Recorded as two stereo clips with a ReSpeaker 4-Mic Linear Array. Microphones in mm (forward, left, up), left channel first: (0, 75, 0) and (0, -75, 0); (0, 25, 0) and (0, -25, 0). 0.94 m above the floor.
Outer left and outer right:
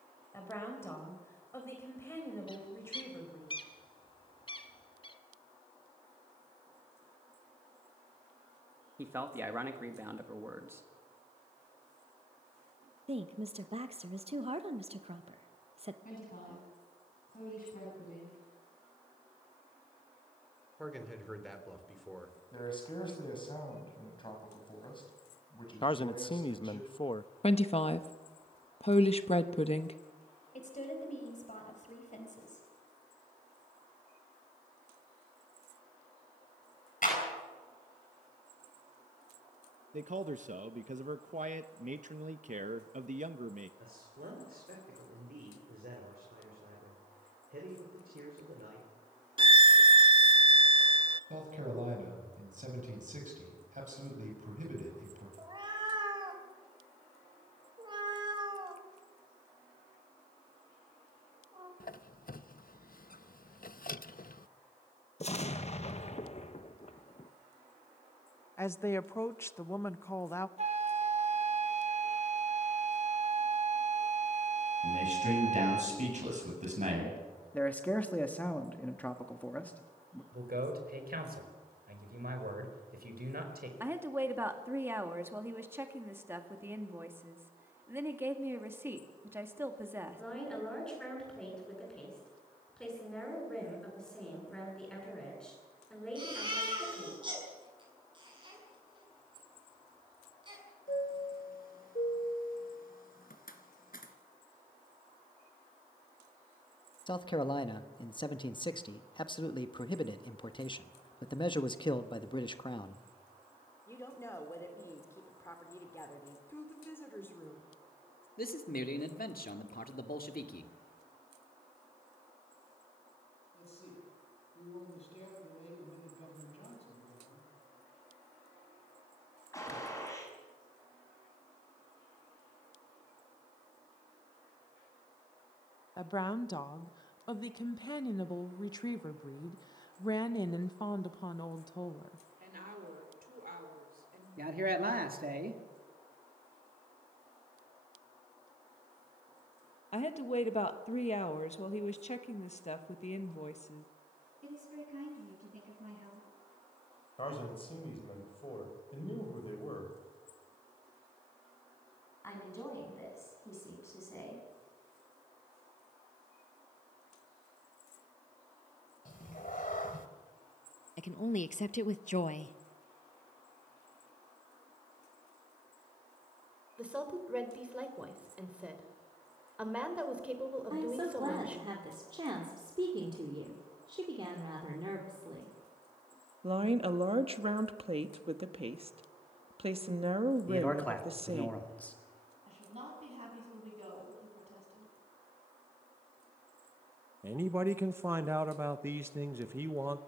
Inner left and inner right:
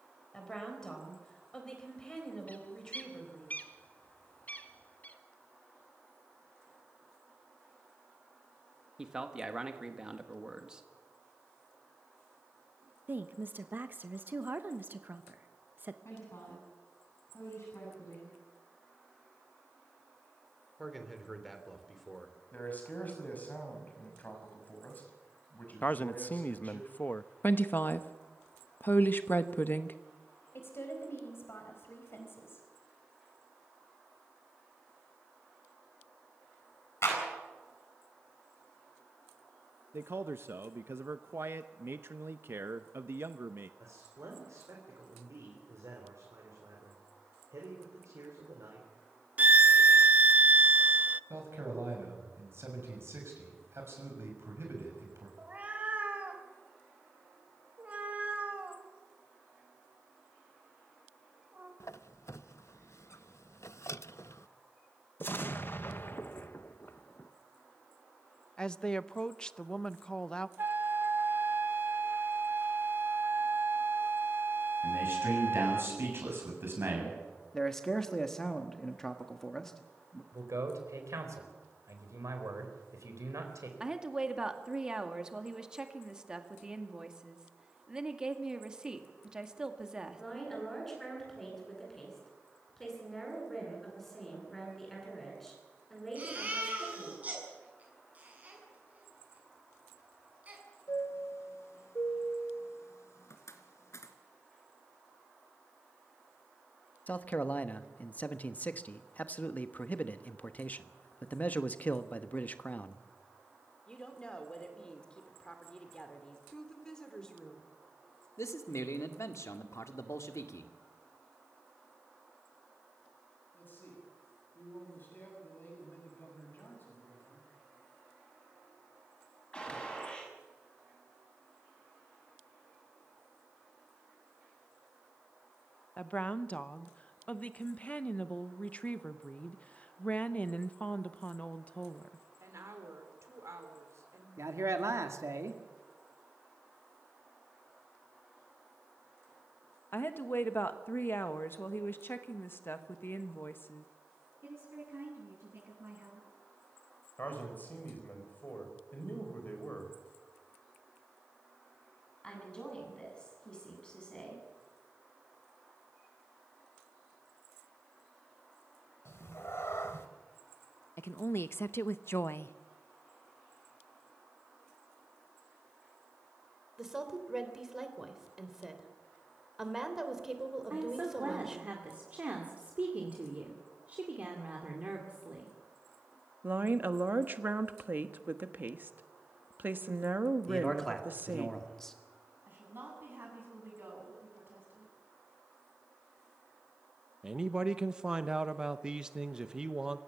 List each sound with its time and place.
0.3 s a woman speaking: 15° left (ahead or behind), 4 m
2.5 s a bird: 35° left (ahead or behind), 1.5 m
9.0 s a man speaking: 15° right (ahead or behind), 1.5 m
13.1 s a woman speaking: 40° right (ahead or behind), 1.1 m
16.1 s a woman speaking: 65° left (ahead or behind), 9.5 m
20.8 s a man speaking: centre (ahead or behind), 3 m
22.5 s a man speaking: 35° left (ahead or behind), 5.5 m
25.8 s a man speaking: 35° left (ahead or behind), 0.6 m
27.4 s a woman speaking: 40° left (ahead or behind), 0.8 m
30.5 s a woman speaking: 55° left (ahead or behind), 4 m
37.0 s a clap: 60° left (ahead or behind), 9 m
39.9 s a man speaking: 55° right (ahead or behind), 0.7 m
43.8 s a man speaking: 80° right, 4 m
49.4 s a violin: 35° right (ahead or behind), 0.5 m
51.3 s a man speaking: 55° right (ahead or behind), 6.5 m
55.4 s a cat meowing: 30° right (ahead or behind), 2.5 m
61.8 s a squeak: 70° left (ahead or behind), 0.5 m
65.2 s an explosion: 45° left (ahead or behind), 0.8 m
68.6 s a woman speaking: 15° left (ahead or behind), 0.6 m
70.6 s a flute: 45° right (ahead or behind), 1.3 m
74.8 s a man speaking: 50° right (ahead or behind), 7.5 m
77.5 s a man speaking: 10° left (ahead or behind), 1.2 m
80.3 s a man speaking: 80° right, 4.5 m
83.8 s a woman speaking: 15° right (ahead or behind), 2 m
90.2 s a woman speaking: 5° left (ahead or behind), 10 m
96.2 s a baby crying: 30° right (ahead or behind), 6.5 m
100.9 s a chime: 70° left (ahead or behind), 2 m
107.1 s a man speaking: 35° left (ahead or behind), 1.1 m
113.9 s a woman speaking: 20° left (ahead or behind), 2.5 m
116.5 s a woman speaking: 15° left (ahead or behind), 3.5 m
118.4 s a man speaking: 75° left (ahead or behind), 1.7 m
123.5 s a man speaking: 45° left (ahead or behind), 7 m
129.5 s a gunshot: 20° left (ahead or behind), 6 m
136.0 s a woman speaking: 30° left (ahead or behind), 0.8 m
142.4 s a woman speaking: 70° right (ahead or behind), 4 m
144.4 s a man speaking: 75° right (ahead or behind), 2.0 m
149.9 s a woman speaking: 50° left (ahead or behind), 1.3 m
154.4 s a woman speaking: 60° right (ahead or behind), 9 m
157.2 s a man speaking: 40° left (ahead or behind), 5.5 m
162.2 s a woman speaking: 20° left (ahead or behind), 8.5 m
169.1 s a cat meowing: 60° left (ahead or behind), 1.6 m
171.0 s a woman speaking: 55° left (ahead or behind), 0.7 m
176.8 s a woman speaking: 10° right (ahead or behind), 3 m
180.7 s a woman speaking: 30° right (ahead or behind), 2.5 m
186.4 s a woman speaking: 40° right (ahead or behind), 1.2 m
190.5 s a man speaking: 10° left (ahead or behind), 2.5 m
192.5 s a woman speaking: 45° right (ahead or behind), 8 m
197.2 s a man speaking: 15° right (ahead or behind), 0.9 m